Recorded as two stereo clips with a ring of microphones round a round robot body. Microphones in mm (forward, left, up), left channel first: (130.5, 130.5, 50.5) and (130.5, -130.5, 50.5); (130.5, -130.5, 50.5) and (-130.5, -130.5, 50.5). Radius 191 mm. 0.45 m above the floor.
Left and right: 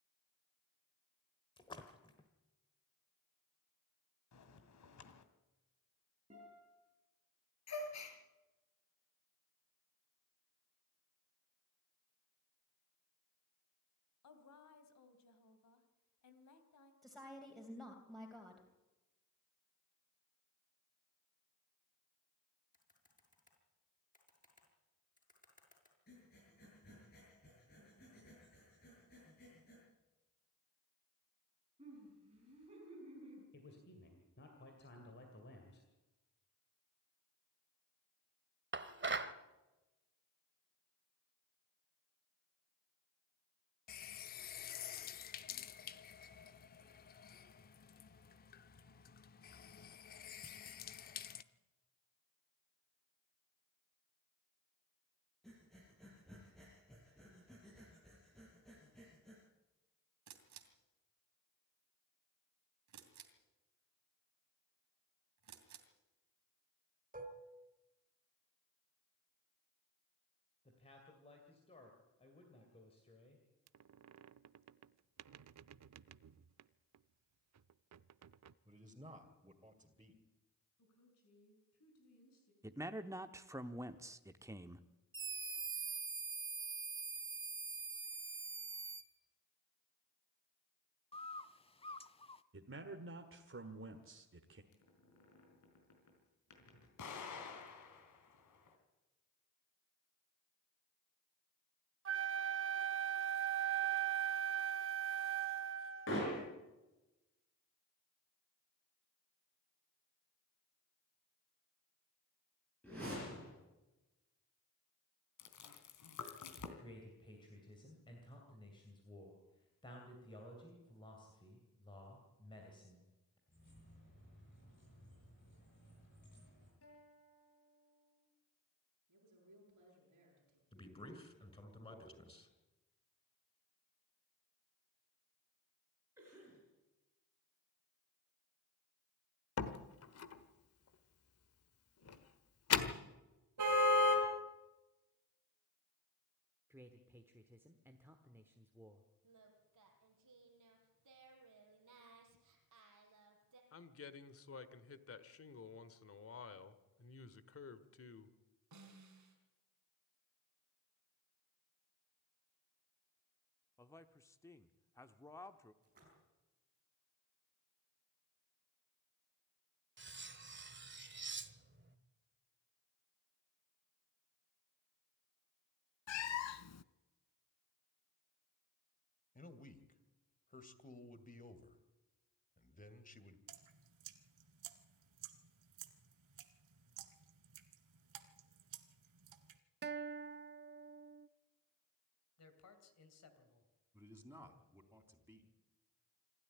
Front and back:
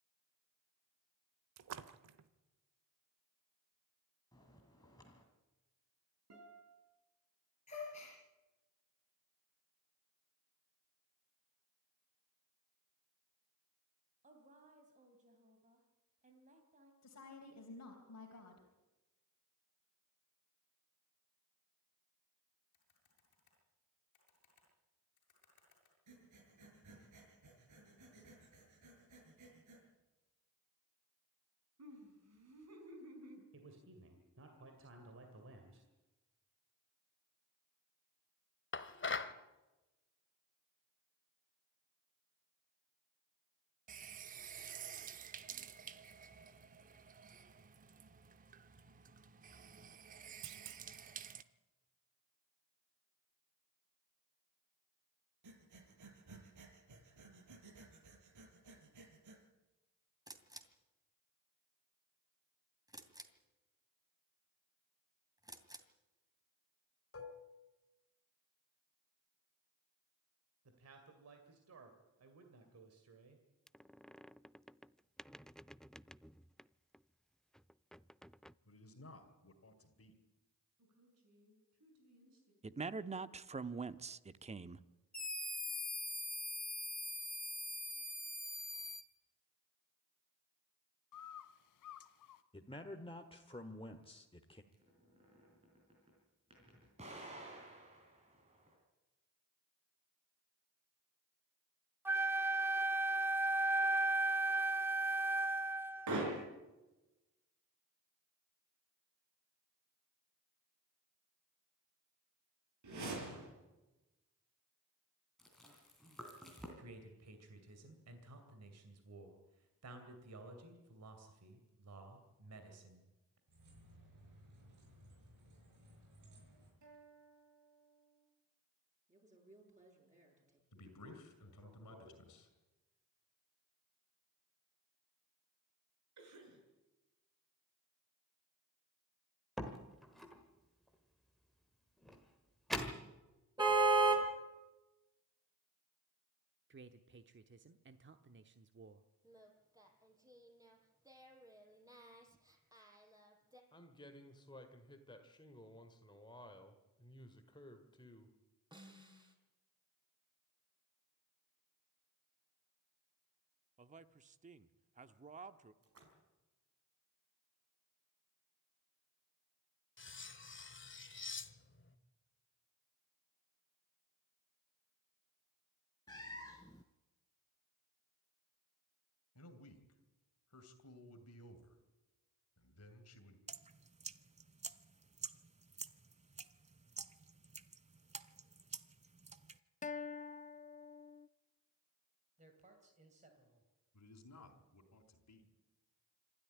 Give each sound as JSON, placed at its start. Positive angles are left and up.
{"t": 1.6, "sound": "a splash", "azimuth_deg": 165, "distance_m": 1.0}
{"t": 4.3, "sound": "a bell", "azimuth_deg": 80, "distance_m": 1.8}
{"t": 6.3, "sound": "a guitar", "azimuth_deg": -160, "distance_m": 5.5}
{"t": 7.7, "sound": "a gasp", "azimuth_deg": 70, "distance_m": 4.5}
{"t": 14.2, "sound": "a woman speaking", "azimuth_deg": 110, "distance_m": 2.5}
{"t": 17.0, "sound": "a woman speaking", "azimuth_deg": 0, "distance_m": 3.5}
{"t": 22.7, "sound": "typing on a keyboard", "azimuth_deg": 30, "distance_m": 7.0}
{"t": 26.1, "sound": "breathing", "azimuth_deg": 155, "distance_m": 7.5}
{"t": 31.8, "sound": "laughter", "azimuth_deg": -165, "distance_m": 6.0}
{"t": 33.5, "sound": "a man speaking", "azimuth_deg": 140, "distance_m": 2.0}
{"t": 38.7, "sound": "dishes clattering", "azimuth_deg": -45, "distance_m": 1.5}
{"t": 43.9, "sound": "a running tap", "azimuth_deg": 130, "distance_m": 0.6}
{"t": 50.4, "sound": "a clunk", "azimuth_deg": 155, "distance_m": 0.8}
{"t": 55.4, "sound": "breathing", "azimuth_deg": 180, "distance_m": 3.5}
{"t": 60.3, "sound": "a camera shutter", "azimuth_deg": -105, "distance_m": 2.5}
{"t": 67.1, "sound": "dishes clattering", "azimuth_deg": -30, "distance_m": 3.5}
{"t": 70.7, "sound": "a man speaking", "azimuth_deg": 160, "distance_m": 2.0}
{"t": 73.7, "sound": "a squeak", "azimuth_deg": -90, "distance_m": 0.5}
{"t": 78.7, "sound": "a man speaking", "azimuth_deg": -20, "distance_m": 2.5}
{"t": 80.8, "sound": "a woman speaking", "azimuth_deg": 135, "distance_m": 6.5}
{"t": 82.6, "sound": "a man speaking", "azimuth_deg": -155, "distance_m": 0.8}
{"t": 85.1, "sound": "a scream", "azimuth_deg": -55, "distance_m": 3.0}
{"t": 91.1, "sound": "a bird", "azimuth_deg": 20, "distance_m": 1.0}
{"t": 92.5, "sound": "a man speaking", "azimuth_deg": -65, "distance_m": 1.6}
{"t": 94.7, "sound": "a squeak", "azimuth_deg": 105, "distance_m": 5.0}
{"t": 97.0, "sound": "an explosion", "azimuth_deg": 110, "distance_m": 3.0}
{"t": 102.0, "sound": "a flute", "azimuth_deg": -100, "distance_m": 1.0}
{"t": 106.1, "sound": "hammering", "azimuth_deg": 150, "distance_m": 4.0}
{"t": 112.8, "sound": "a whoosh", "azimuth_deg": 175, "distance_m": 6.5}
{"t": 115.4, "sound": "chewing", "azimuth_deg": 90, "distance_m": 2.5}
{"t": 116.8, "sound": "a man speaking", "azimuth_deg": 165, "distance_m": 2.5}
{"t": 123.5, "sound": "keys jangling", "azimuth_deg": 160, "distance_m": 6.5}
{"t": 126.8, "sound": "a guitar", "azimuth_deg": 145, "distance_m": 8.5}
{"t": 129.1, "sound": "a woman speaking", "azimuth_deg": -120, "distance_m": 10.0}
{"t": 130.7, "sound": "a man speaking", "azimuth_deg": 20, "distance_m": 6.0}
{"t": 136.2, "sound": "a cough", "azimuth_deg": -175, "distance_m": 7.0}
{"t": 139.6, "sound": "a door slam", "azimuth_deg": 90, "distance_m": 1.5}
{"t": 143.6, "sound": "a car horn", "azimuth_deg": -105, "distance_m": 5.5}
{"t": 146.7, "sound": "a man speaking", "azimuth_deg": -170, "distance_m": 1.0}
{"t": 149.2, "sound": "singing", "azimuth_deg": -100, "distance_m": 4.0}
{"t": 153.7, "sound": "a man speaking", "azimuth_deg": 75, "distance_m": 1.6}
{"t": 158.7, "sound": "a snare drum", "azimuth_deg": -110, "distance_m": 5.0}
{"t": 163.8, "sound": "a man speaking", "azimuth_deg": 160, "distance_m": 0.8}
{"t": 165.8, "sound": "a splash", "azimuth_deg": -155, "distance_m": 5.5}
{"t": 170.0, "sound": "cutlery clinking", "azimuth_deg": -45, "distance_m": 1.5}
{"t": 176.1, "sound": "a cat meowing", "azimuth_deg": 80, "distance_m": 0.6}
{"t": 179.3, "sound": "a man speaking", "azimuth_deg": 30, "distance_m": 2.5}
{"t": 183.5, "sound": "dripping", "azimuth_deg": -115, "distance_m": 0.9}
{"t": 189.8, "sound": "a guitar", "azimuth_deg": -55, "distance_m": 0.5}
{"t": 192.4, "sound": "a man speaking", "azimuth_deg": 110, "distance_m": 3.0}
{"t": 193.9, "sound": "a man speaking", "azimuth_deg": -10, "distance_m": 3.5}